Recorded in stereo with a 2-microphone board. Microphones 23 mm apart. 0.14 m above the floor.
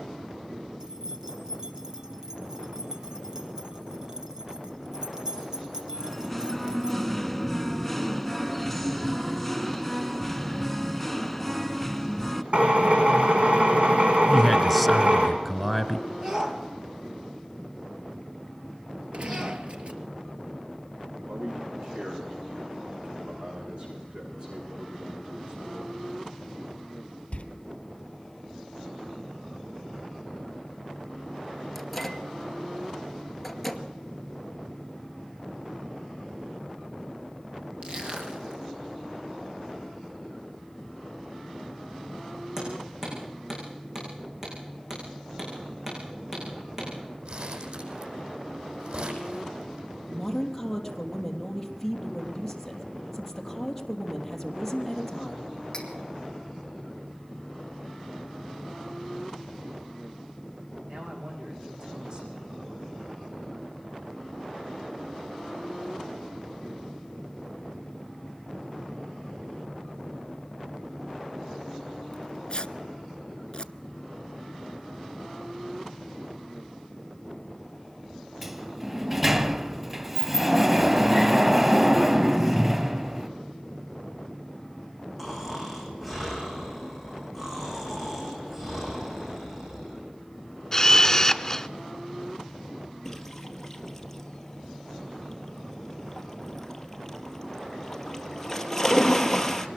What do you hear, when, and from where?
0.8 s keys jangling: 30° right (ahead or behind), 2.5 m
5.9 s singing: 5° left (ahead or behind), 0.7 m
12.5 s a drill: 60° right (ahead or behind), 5 m
14.3 s a man speaking: 5° right (ahead or behind), 1.3 m
16.2 s a shout: 30° right (ahead or behind), 3 m
19.1 s a gunshot: 60° right (ahead or behind), 1.6 m
21.3 s a man speaking: 55° right (ahead or behind), 9.5 m
27.3 s a door slam: 60° left (ahead or behind), 1.8 m
31.8 s a microwave: centre (ahead or behind), 1.8 m
37.8 s crushing: 55° right (ahead or behind), 4.5 m
42.6 s hammering: 25° right (ahead or behind), 9 m
47.2 s crumpling: 65° right (ahead or behind), 4.5 m
50.1 s a woman speaking: 5° left (ahead or behind), 3 m
55.7 s cutlery clinking: 25° left (ahead or behind), 4 m
60.9 s a man speaking: 45° right (ahead or behind), 7.5 m
72.1 s tearing paper: 45° left (ahead or behind), 0.6 m
78.4 s a sliding door: 15° right (ahead or behind), 1.1 m
85.2 s snoring: 10° right (ahead or behind), 6 m
90.7 s a camera shutter: 25° left (ahead or behind), 0.7 m
93.0 s a splash: 10° left (ahead or behind), 1.8 m